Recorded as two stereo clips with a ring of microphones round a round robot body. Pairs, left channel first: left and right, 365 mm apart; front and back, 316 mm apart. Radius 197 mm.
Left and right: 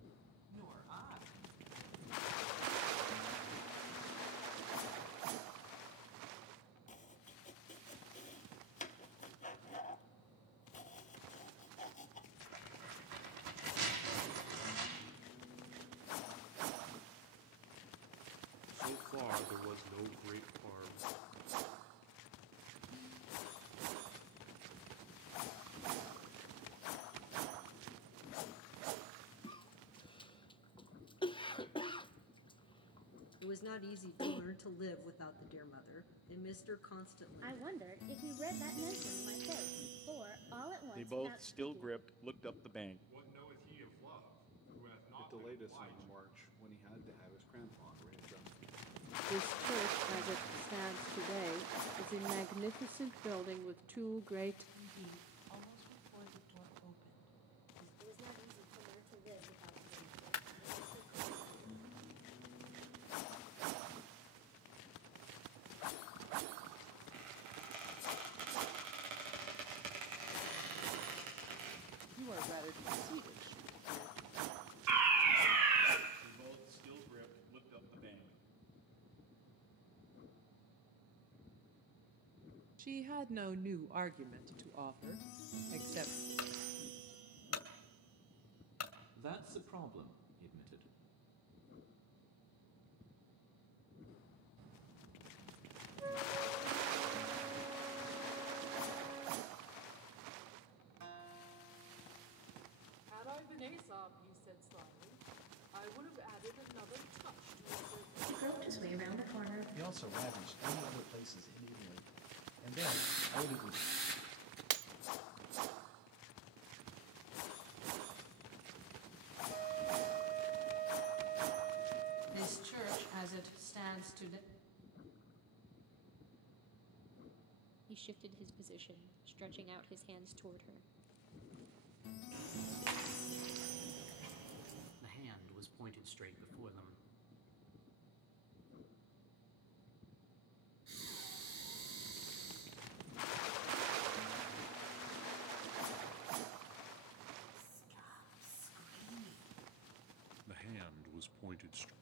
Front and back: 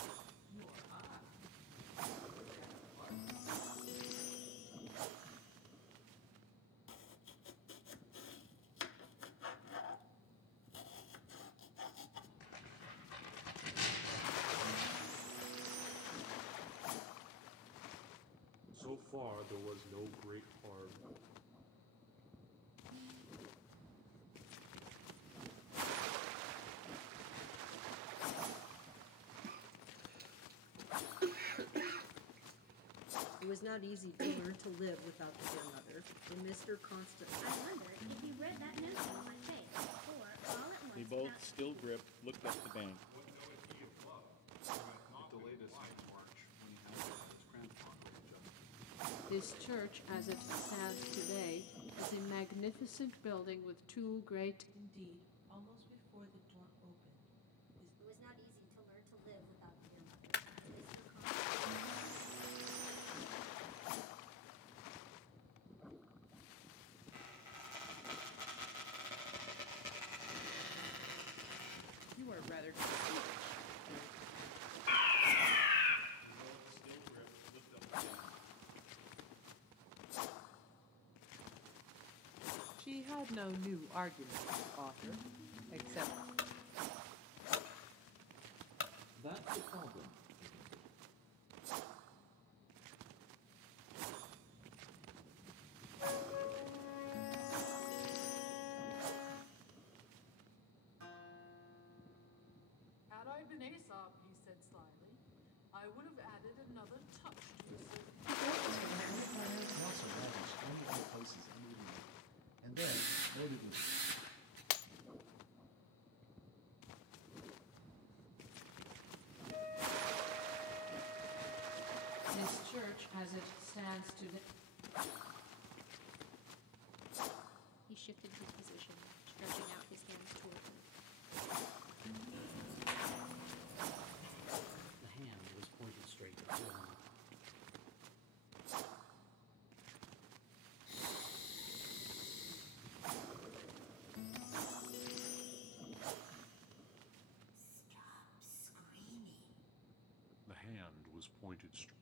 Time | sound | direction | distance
0.5 | a woman speaking | 105° right | 5.5 m
6.9 | chopping | 30° left | 1.0 m
12.4 | tearing paper | 55° right | 7 m
18.7 | a man speaking | 105° right | 1.5 m
22.9 | a snare drum | 155° right | 4 m
29.4 | a cough | 155° left | 0.7 m
33.4 | a woman speaking | 45° left | 1.5 m
37.4 | a woman speaking | 170° right | 1.1 m
41.0 | a man speaking | 5° left | 0.7 m
43.1 | a man speaking | 45° right | 5.5 m
45.2 | a man speaking | straight ahead | 1.6 m
49.3 | a woman speaking | 5° right | 0.9 m
54.7 | a woman speaking | 110° right | 4 m
58.0 | a woman speaking | 165° right | 2.5 m
60.3 | a clap | 50° left | 1.6 m
67.1 | a squeak | 95° right | 7.5 m
72.2 | a woman speaking | 20° right | 1.1 m
74.9 | a fire alarm | 55° right | 4 m
76.2 | a man speaking | 50° right | 6.5 m
82.8 | a woman speaking | 100° right | 0.9 m
86.4 | a clunk | 45° left | 2 m
89.2 | a man speaking | 115° right | 1.9 m
96.0 | a flute | 10° right | 0.6 m
101.0 | a guitar | 130° right | 4 m
103.1 | a woman speaking | 15° right | 2.5 m
108.3 | a woman speaking | 60° right | 9.5 m
109.8 | a man speaking | straight behind | 3.5 m
112.8 | a drill | 155° right | 8 m
114.7 | breaking glass | 30° right | 0.6 m
119.5 | a flute | 115° right | 4.5 m
122.3 | a woman speaking | 105° right | 5 m
124.5 | a thud | 110° right | 1.0 m
127.9 | a woman speaking | 20° right | 1.0 m
132.3 | ticking | 80° right | 8.5 m
135.0 | a man speaking | 110° right | 2 m
140.9 | breathing | 45° right | 9 m
147.5 | whispering | 140° right | 8.5 m
150.5 | a man speaking | 95° right | 0.7 m